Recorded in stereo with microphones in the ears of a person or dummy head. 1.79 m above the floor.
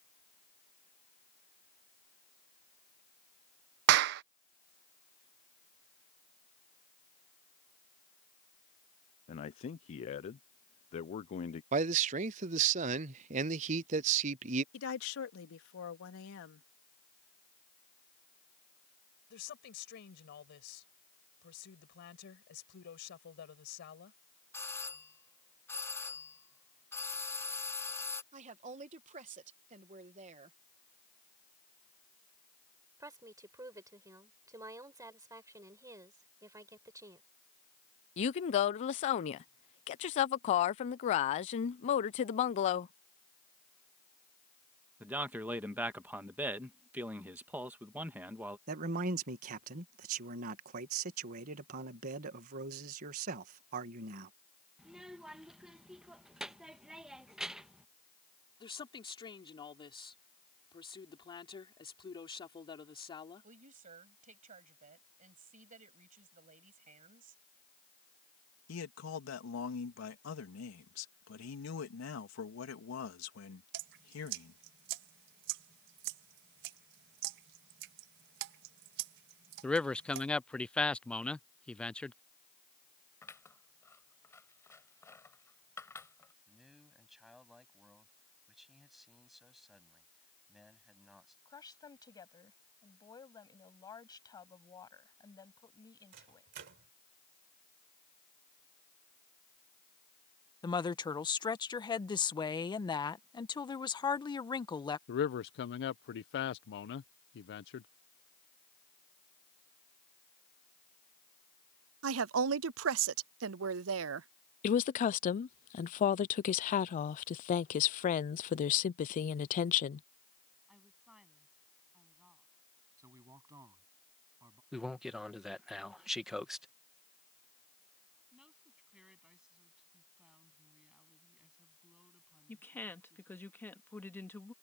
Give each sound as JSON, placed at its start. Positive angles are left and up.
{"t": 3.9, "sound": "a clap", "side_deg": -65}
{"t": 9.3, "sound": "a man speaking", "side_deg": 35}
{"t": 11.7, "sound": "a man speaking", "side_deg": -40}
{"t": 14.7, "sound": "a woman speaking", "side_deg": 75}
{"t": 19.3, "sound": "a woman speaking", "side_deg": 55}
{"t": 24.5, "sound": "a doorbell", "side_deg": 15}
{"t": 28.3, "sound": "a woman speaking", "side_deg": -40}
{"t": 33.0, "sound": "a woman speaking", "side_deg": -20}
{"t": 38.2, "sound": "a woman speaking", "side_deg": 25}
{"t": 45.0, "sound": "a man speaking", "side_deg": -15}
{"t": 48.7, "sound": "a man speaking", "side_deg": -50}
{"t": 54.8, "sound": "a child speaking", "side_deg": -10}
{"t": 58.6, "sound": "a woman speaking", "side_deg": 25}
{"t": 63.4, "sound": "a woman speaking", "side_deg": -45}
{"t": 68.7, "sound": "a man speaking", "side_deg": 75}
{"t": 73.7, "sound": "dripping", "side_deg": -60}
{"t": 79.6, "sound": "a man speaking", "side_deg": 0}
{"t": 83.2, "sound": "scissors", "side_deg": 10}
{"t": 86.5, "sound": "a man speaking", "side_deg": -5}
{"t": 91.5, "sound": "a woman speaking", "side_deg": 20}
{"t": 96.1, "sound": "a microwave", "side_deg": -55}
{"t": 100.6, "sound": "a woman speaking", "side_deg": 15}
{"t": 105.1, "sound": "a man speaking", "side_deg": 60}
{"t": 112.0, "sound": "a woman speaking", "side_deg": -80}
{"t": 114.6, "sound": "a woman speaking", "side_deg": 45}
{"t": 120.7, "sound": "a woman speaking", "side_deg": -5}
{"t": 123.0, "sound": "a man speaking", "side_deg": -20}
{"t": 124.7, "sound": "a man speaking", "side_deg": -5}
{"t": 128.3, "sound": "a woman speaking", "side_deg": -5}
{"t": 132.5, "sound": "a woman speaking", "side_deg": 5}